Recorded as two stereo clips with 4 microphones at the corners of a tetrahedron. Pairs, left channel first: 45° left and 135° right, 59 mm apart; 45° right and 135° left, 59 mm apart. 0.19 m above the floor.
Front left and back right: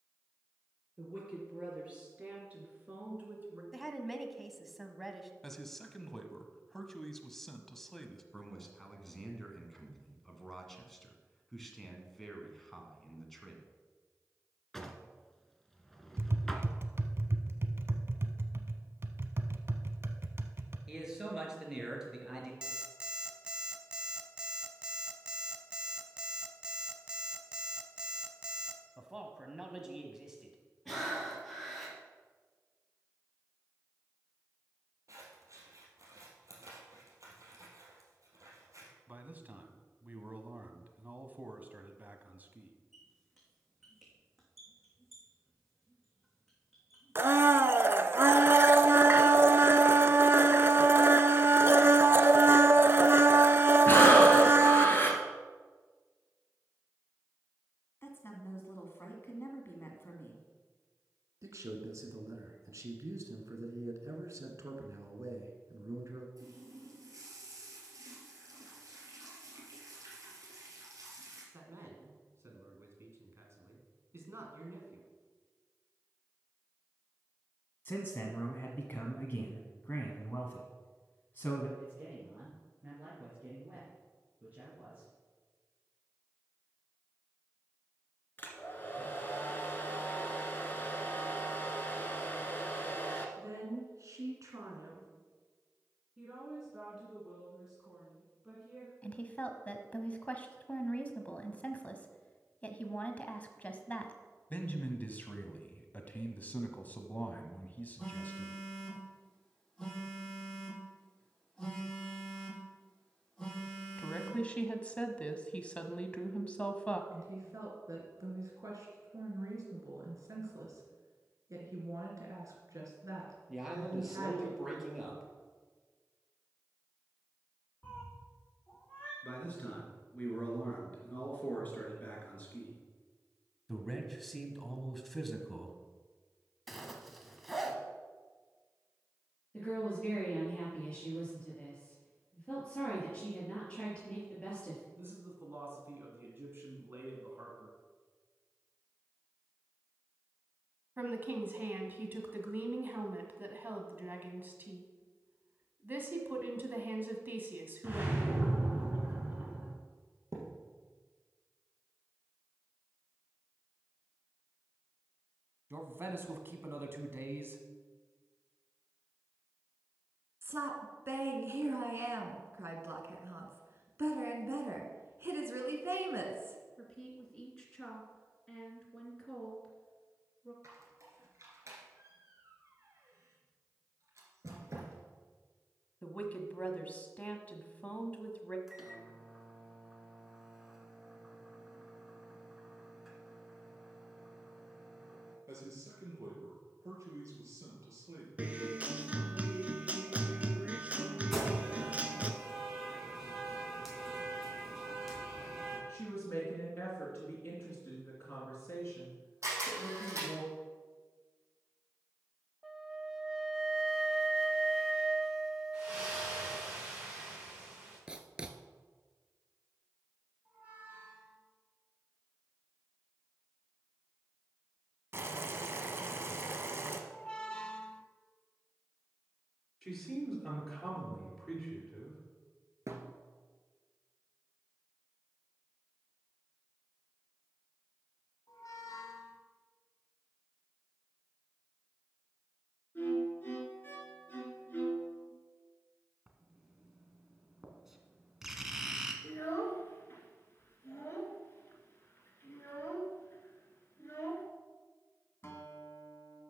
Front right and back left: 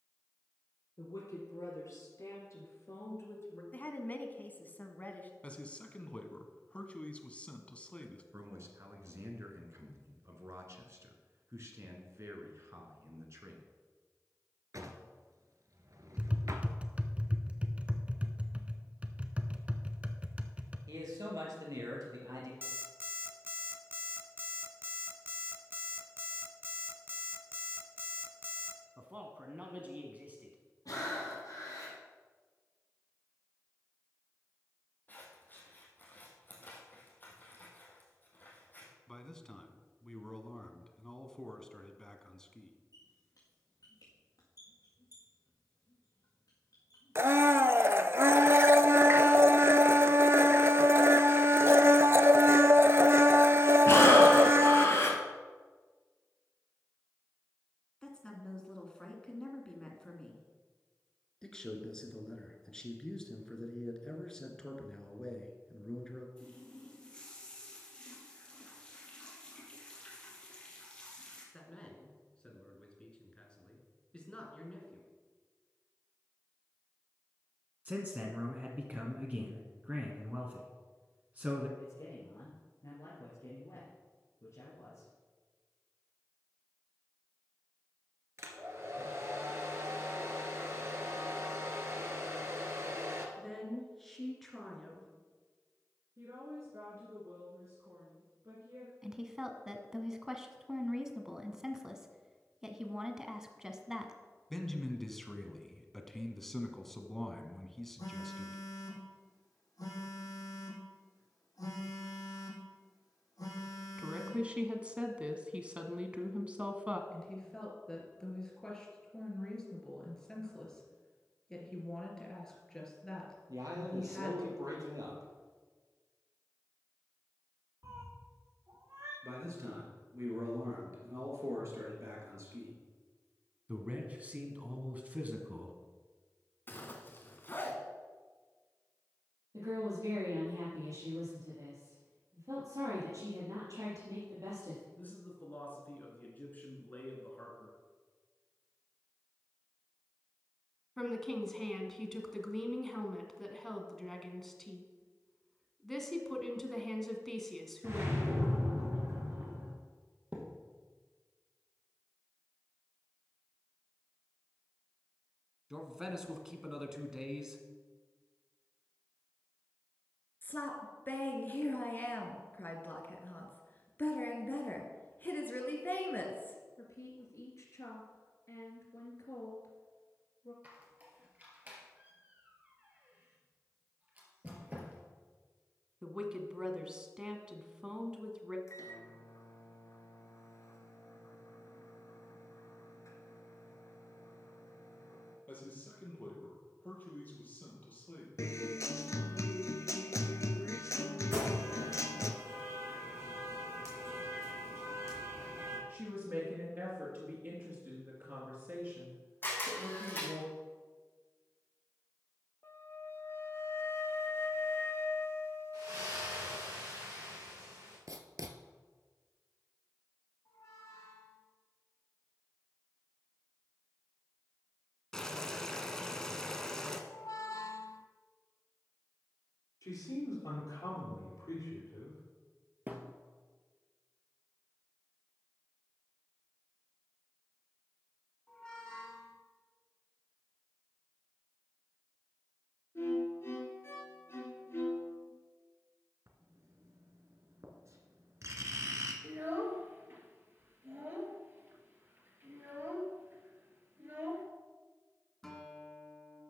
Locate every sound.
1.0 s a woman speaking: 60° right, 4.5 m; by 3.6 s 80° right, 2.5 m
3.7 s a woman speaking: 45° right, 1.2 m
5.4 s a man speaking: 30° right, 1.1 m
8.3 s a man speaking: 130° left, 1.9 m
14.7 s a drawer: 130° left, 1.2 m
16.2 s tapping: 160° right, 0.8 m
20.9 s a man speaking: 150° left, 3.5 m
22.6 s an alarm clock: 165° left, 0.9 m
29.0 s a man speaking: 160° left, 1.1 m
30.9 s breathing: 45° right, 4 m
35.1 s scissors: 105° right, 2.5 m
39.1 s a man speaking: 115° right, 1.1 m
42.9 s a squeak: 45° right, 3.5 m
47.1 s a blender: straight behind, 0.5 m
53.9 s breathing: 5° right, 1.6 m
58.0 s a woman speaking: 25° left, 2 m
61.4 s a man speaking: 120° right, 1.8 m
66.4 s a running tap: 115° right, 3 m
71.5 s a man speaking: 115° right, 2.5 m
77.8 s a man speaking: 85° left, 1.4 m
81.8 s a man speaking: 75° right, 3.5 m
88.4 s a hair dryer: 100° left, 1.6 m
93.4 s a woman speaking: 130° right, 3 m
96.2 s a woman speaking: 150° left, 2.5 m
99.0 s a woman speaking: 65° left, 1.1 m
104.5 s a man speaking: 35° left, 1.2 m
108.0 s a phone buzzing: 35° right, 3 m
114.0 s a woman speaking: 90° left, 1.1 m
117.1 s a woman speaking: 125° right, 3.5 m
123.5 s a man speaking: 140° left, 3.5 m
127.8 s a cat meowing: 115° left, 6 m
129.2 s a man speaking: 110° left, 3 m
133.7 s a man speaking: 130° left, 1.4 m
136.7 s a zipper: 45° right, 1.5 m
139.5 s a woman speaking: 115° left, 5 m
145.0 s a man speaking: 95° right, 2 m
151.0 s a woman speaking: 125° right, 1.7 m
157.8 s a whoosh: 170° left, 3 m
160.3 s a thud: 155° right, 3 m
165.7 s a man speaking: 150° right, 1.6 m
170.4 s a woman speaking: 95° right, 2 m
176.8 s a woman speaking: 30° right, 3 m
180.6 s a squeak: 165° right, 3 m
186.0 s a woman speaking: 75° left, 1.3 m
188.7 s a microwave: 50° right, 1.8 m
195.5 s a man speaking: 100° right, 4 m
198.4 s a guitar: 70° right, 0.8 m
201.3 s an alarm: 140° left, 3.5 m
205.9 s a woman speaking: 100° left, 3 m
209.4 s a camera shutter: 100° right, 4.5 m
212.6 s a flute: 45° right, 0.7 m
215.7 s a splash: 155° left, 5.5 m
218.1 s writing: 155° left, 0.9 m
220.4 s a squeak: 65° right, 3 m
225.1 s boiling: 120° right, 1.1 m
227.1 s a squeak: 25° right, 0.6 m
229.8 s a man speaking: 40° right, 4.5 m
232.9 s a thud: 165° right, 1.4 m
238.5 s a squeak: 30° left, 1.8 m
242.9 s a violin: 10° right, 2 m
246.3 s writing: 145° left, 1.5 m
249.2 s a child speaking: 90° left, 2 m
255.4 s a guitar: 35° left, 2.0 m